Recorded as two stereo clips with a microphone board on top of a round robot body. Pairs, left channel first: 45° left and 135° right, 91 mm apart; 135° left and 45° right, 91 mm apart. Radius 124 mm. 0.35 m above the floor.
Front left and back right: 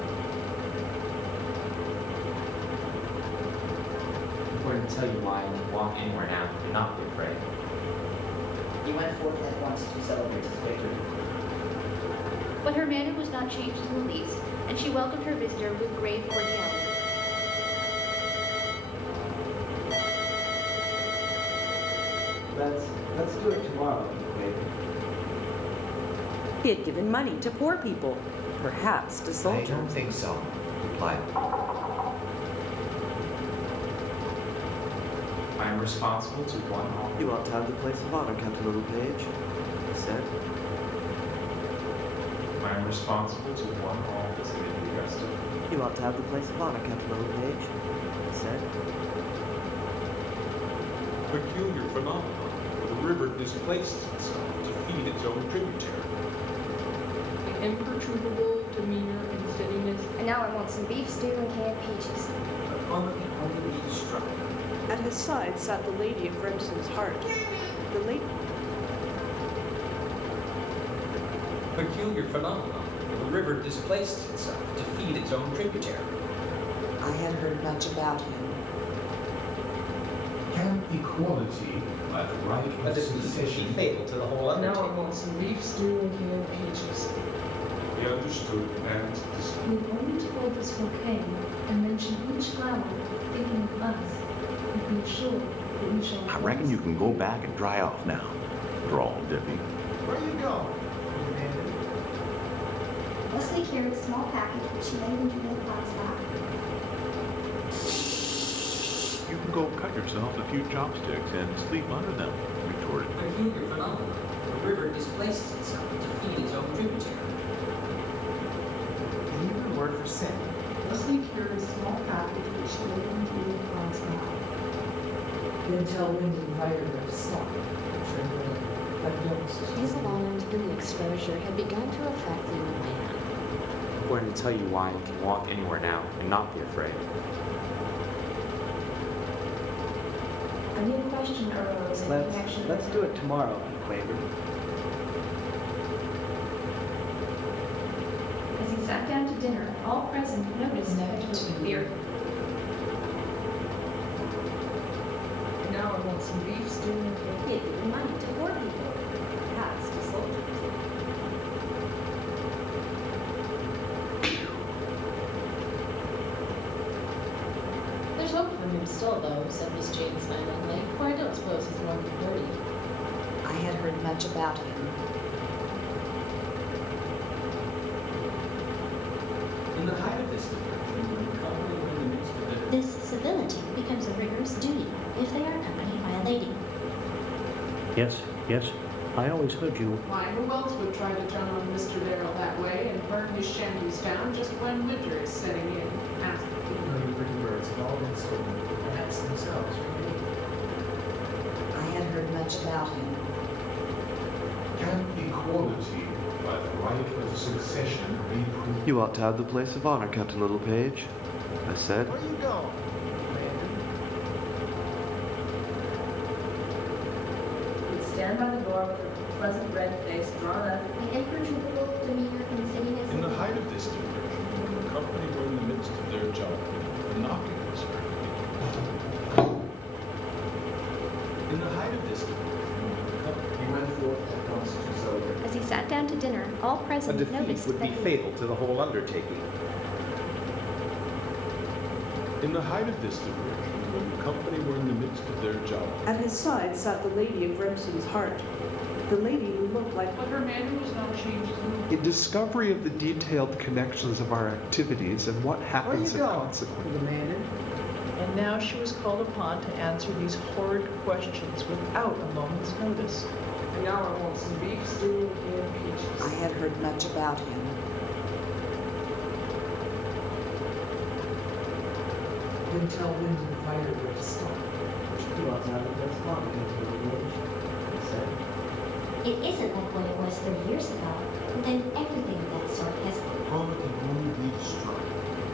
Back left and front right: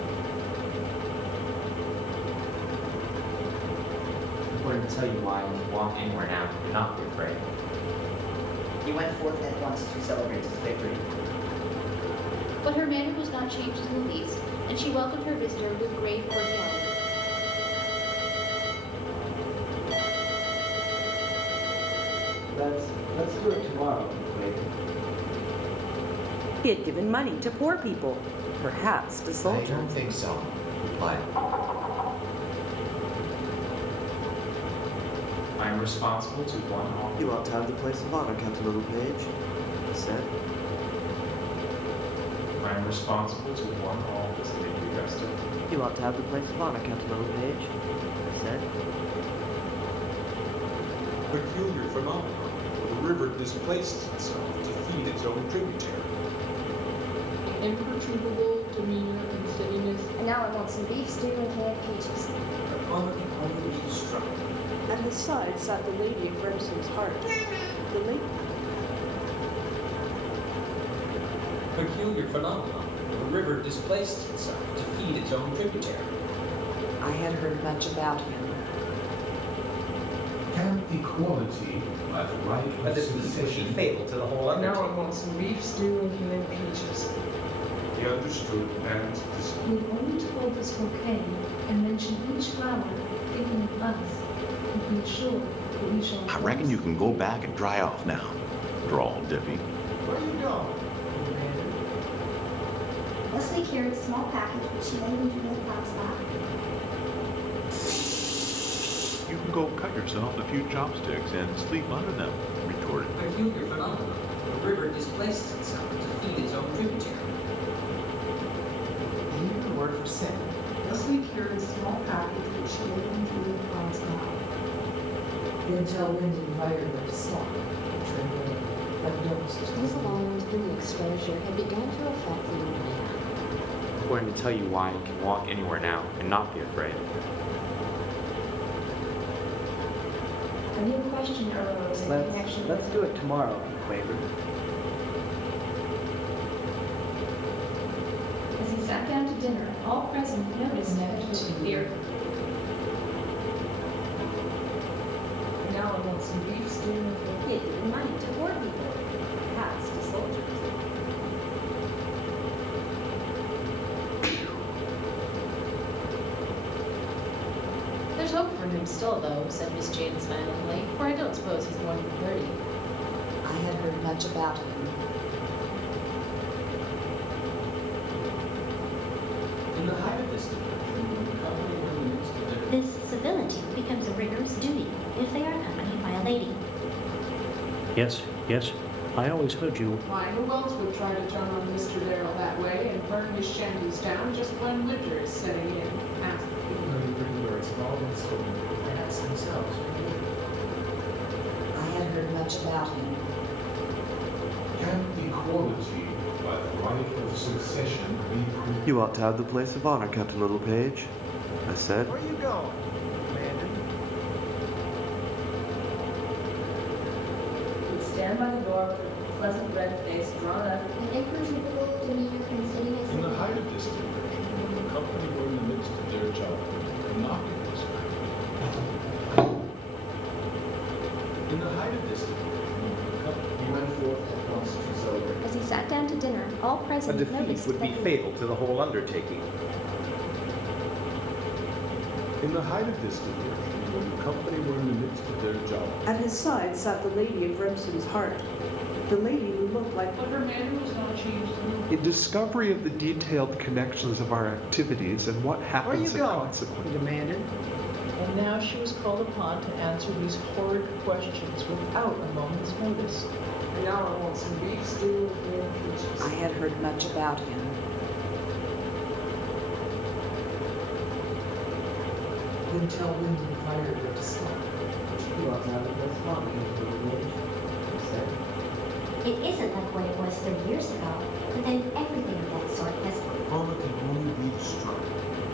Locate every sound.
4.5 s a man speaking: 5° left, 4 m; by 7.5 s straight ahead, 2.5 m
8.8 s a man speaking: 50° left, 3 m
12.7 s a woman speaking: 120° left, 1.7 m
16.3 s a ringtone: 5° right, 4.5 m
22.5 s a man speaking: 15° right, 4.5 m
26.6 s a woman speaking: 5° left, 1.0 m
29.4 s a man speaking: 65° right, 2.5 m
31.4 s knocking: 115° left, 4.5 m
35.6 s a man speaking: 110° left, 4 m
37.2 s a man speaking: 100° left, 1.4 m
42.6 s a man speaking: 110° left, 3.5 m
45.7 s a man speaking: 105° right, 0.9 m
51.3 s a man speaking: 15° right, 1.9 m
57.5 s a woman speaking: 30° right, 1.7 m
60.2 s a woman speaking: 120° left, 1.0 m
62.7 s a man speaking: 25° right, 5 m
64.9 s a woman speaking: 55° right, 1.2 m
67.2 s a child speaking: 165° right, 1.4 m
71.8 s a man speaking: 60° right, 2.5 m
77.0 s a woman speaking: 70° left, 1.8 m
80.5 s a man speaking: 5° right, 5 m
82.8 s a man speaking: 15° left, 2.5 m
84.5 s a woman speaking: 175° right, 1.9 m
88.0 s a man speaking: 85° left, 3 m
89.7 s a woman speaking: 165° left, 3 m
96.3 s a man speaking: 135° right, 0.8 m
100.0 s a man speaking: 45° right, 4.5 m
103.3 s a woman speaking: 5° left, 4.5 m
107.7 s a running tap: 80° left, 2 m
109.3 s a man speaking: 100° right, 0.8 m
113.2 s a man speaking: 170° left, 4 m
119.3 s a man speaking: 20° right, 2.5 m
120.8 s a woman speaking: straight behind, 3.5 m
125.7 s a woman speaking: 10° right, 6 m
129.8 s a woman speaking: 140° left, 1.7 m
133.9 s a man speaking: 70° left, 1.0 m
140.8 s a woman speaking: 110° left, 3.5 m
142.1 s a man speaking: 80° right, 1.4 m
148.6 s a woman speaking: 30° right, 4.5 m
150.8 s a woman speaking: 50° right, 2.5 m
155.6 s a woman speaking: 40° right, 7 m
157.5 s a woman speaking: 85° right, 1.7 m
164.2 s whispering: 125° left, 1.3 m
168.2 s a woman speaking: 40° left, 2.5 m
173.4 s a woman speaking: 35° right, 1.7 m
179.8 s a man speaking: 15° right, 6 m
182.7 s a woman speaking: 65° left, 1.6 m
188.0 s a man speaking: 130° right, 0.8 m
190.1 s a woman speaking: 5° right, 4 m
196.7 s a man speaking: 25° right, 6 m
201.7 s a woman speaking: 20° right, 5.5 m
204.8 s a man speaking: 30° right, 6.5 m
208.9 s a man speaking: 80° right, 0.9 m
212.1 s a man speaking: 80° left, 1.4 m
217.9 s a woman speaking: 30° right, 5 m
221.0 s a woman speaking: 25° right, 6 m
223.1 s a man speaking: 140° left, 2.5 m
228.6 s a doorbell: 5° right, 1.8 m
231.5 s a man speaking: 140° left, 3 m
233.6 s a man speaking: 20° right, 6 m
235.4 s a woman speaking: 125° left, 1.2 m
237.1 s a man speaking: 95° right, 0.9 m
242.4 s a man speaking: 30° right, 1.1 m
246.1 s a woman speaking: 95° left, 1.4 m
250.2 s a woman speaking: 35° right, 3.5 m
251.9 s a man speaking: 5° left, 1.0 m
255.8 s a man speaking: 135° right, 1.0 m
258.2 s a woman speaking: 40° right, 1.6 m
263.7 s a woman speaking: 25° right, 1.6 m
266.2 s a woman speaking: 10° left, 0.9 m
272.7 s a woman speaking: 20° right, 6.5 m
275.4 s a man speaking: 15° right, 6 m
279.2 s a woman speaking: 25° left, 4 m
283.3 s a man speaking: 175° right, 3 m